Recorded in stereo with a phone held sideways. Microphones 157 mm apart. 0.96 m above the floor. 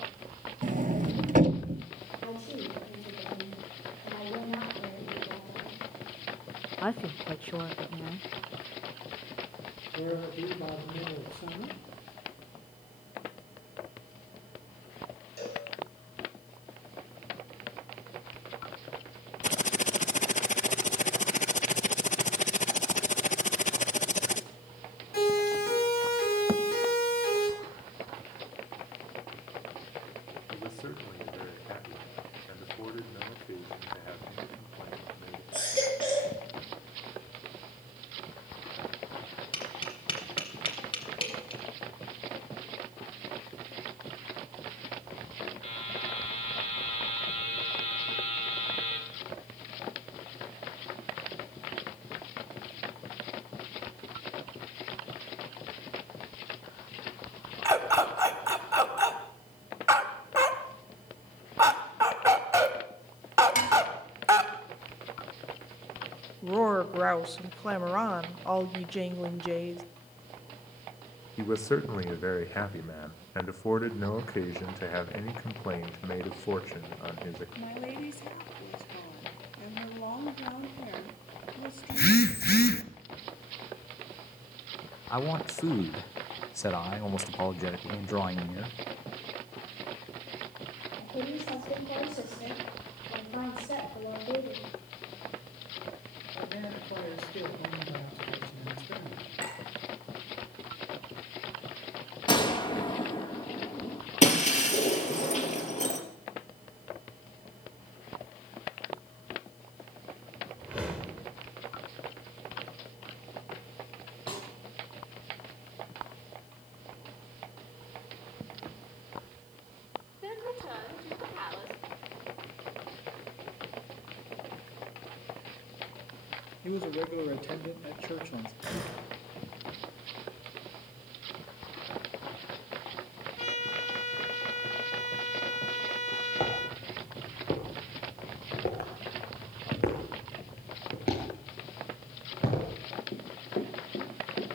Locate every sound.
0.6 s a sliding door: 55° right (ahead or behind), 0.6 m
2.2 s a woman speaking: 45° left (ahead or behind), 5 m
6.8 s a woman speaking: 10° left (ahead or behind), 0.6 m
9.9 s a man speaking: 65° left (ahead or behind), 2 m
15.4 s a cowbell: 85° left, 7 m
19.4 s typing on a keyboard: 50° left (ahead or behind), 0.7 m
25.1 s a siren: 75° left (ahead or behind), 9.5 m; by 27.5 s 65° left (ahead or behind), 9.5 m
26.5 s a thud: 35° right (ahead or behind), 0.8 m
30.5 s a man speaking: 25° left (ahead or behind), 2.5 m
35.5 s a baby crying: 30° left (ahead or behind), 9.5 m
39.5 s tapping: 35° left (ahead or behind), 3.5 m
45.6 s a buzzer: 40° left (ahead or behind), 5.5 m
57.6 s a dog barking: 20° right (ahead or behind), 1.9 m
63.5 s dishes clattering: 55° left (ahead or behind), 3 m
66.4 s a woman speaking: centre (ahead or behind), 1.2 m
71.4 s a man speaking: 20° left (ahead or behind), 1.2 m
77.6 s a woman speaking: 60° left (ahead or behind), 2.5 m
81.9 s a phone buzzing: 85° left, 0.6 m
85.1 s a man speaking: 20° left (ahead or behind), 0.7 m
91.0 s a woman speaking: 65° left (ahead or behind), 4 m
96.4 s a man speaking: 80° left, 4 m
99.4 s a clink: 30° left (ahead or behind), 8 m
102.3 s a gunshot: 30° left (ahead or behind), 1.5 m
104.2 s breaking glass: 45° left (ahead or behind), 3.5 m
110.6 s a whoosh: 10° right (ahead or behind), 4.5 m
114.3 s a snare drum: 30° left (ahead or behind), 7.5 m
120.2 s a woman speaking: 10° right (ahead or behind), 3.5 m
126.6 s a man speaking: 65° left (ahead or behind), 1.5 m
128.6 s a gunshot: 5° right (ahead or behind), 8.5 m
133.4 s a trumpet: 45° left (ahead or behind), 1.0 m
136.4 s footsteps: 45° left (ahead or behind), 5.5 m; by 142.7 s 55° left (ahead or behind), 7.5 m
143.1 s running footsteps: 60° left (ahead or behind), 2.0 m; by 144.4 s 70° left (ahead or behind), 3 m